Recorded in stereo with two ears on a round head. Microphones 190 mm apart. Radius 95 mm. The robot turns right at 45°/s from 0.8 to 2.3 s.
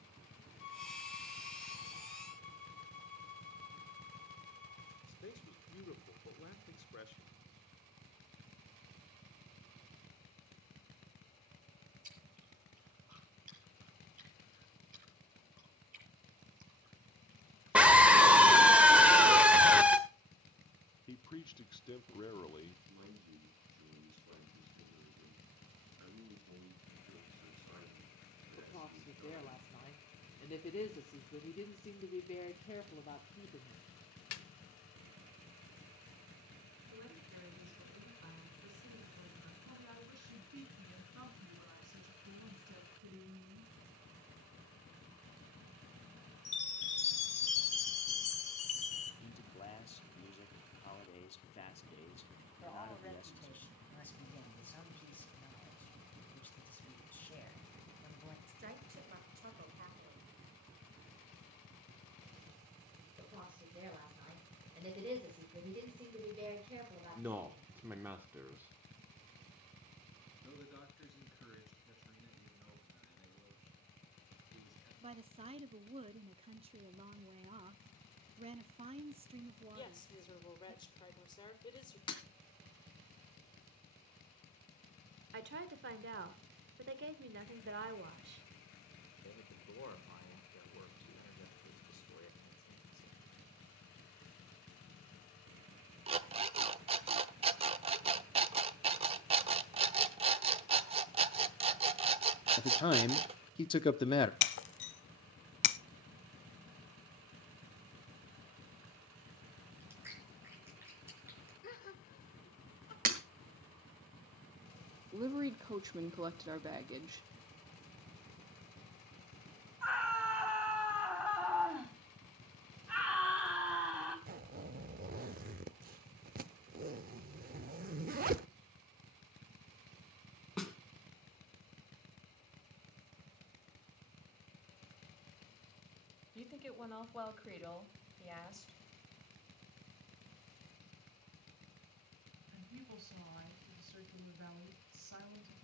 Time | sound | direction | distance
0.6 | a violin | 105° left | 2 m
5.1 | a man speaking | 55° left (ahead or behind) | 1.4 m
12.0 | chewing | 40° right (ahead or behind) | 7 m
17.7 | a scream | 5° right (ahead or behind) | 2.0 m
21.1 | a man speaking | 20° left (ahead or behind) | 0.6 m
22.9 | a man speaking | 70° right (ahead or behind) | 8 m
28.6 | a woman speaking | 30° left (ahead or behind) | 1.1 m
34.3 | a snare drum | 80° left | 1.1 m
36.9 | a woman speaking | 55° right (ahead or behind) | 6.5 m
39.6 | a woman speaking | 75° right (ahead or behind) | 6 m
46.5 | a chime | 35° left (ahead or behind) | 2 m
49.2 | a man speaking | 30° left (ahead or behind) | 1.2 m
52.6 | a man speaking | 10° left (ahead or behind) | 3 m
58.5 | a woman speaking | 40° right (ahead or behind) | 2.5 m
63.2 | a woman speaking | 20° right (ahead or behind) | 9 m
67.2 | a man speaking | 10° right (ahead or behind) | 1.1 m
70.4 | a man speaking | centre (ahead or behind) | 6.5 m
75.0 | a woman speaking | 25° right (ahead or behind) | 0.7 m
79.7 | a woman speaking | 20° left (ahead or behind) | 2.5 m
82.1 | breaking glass | 20° left (ahead or behind) | 3 m
85.3 | a woman speaking | 50° right (ahead or behind) | 1.6 m
89.2 | a man speaking | 65° left (ahead or behind) | 1.5 m
96.1 | an alarm clock | 25° right (ahead or behind) | 0.7 m
102.6 | a man speaking | 20° left (ahead or behind) | 0.6 m
104.4 | breaking glass | 55° left (ahead or behind) | 0.6 m
109.8 | chewing | 10° right (ahead or behind) | 4.5 m
111.6 | a gasp | 40° left (ahead or behind) | 1.0 m
113.0 | breaking glass | 40° right (ahead or behind) | 1.7 m
115.1 | a woman speaking | 15° right (ahead or behind) | 0.7 m
119.8 | a scream | 5° right (ahead or behind) | 3.5 m
124.3 | a zipper | 40° right (ahead or behind) | 0.6 m
130.6 | a snare drum | centre (ahead or behind) | 1.9 m
136.3 | a woman speaking | centre (ahead or behind) | 2.5 m
142.5 | a woman speaking | 70° right (ahead or behind) | 3.5 m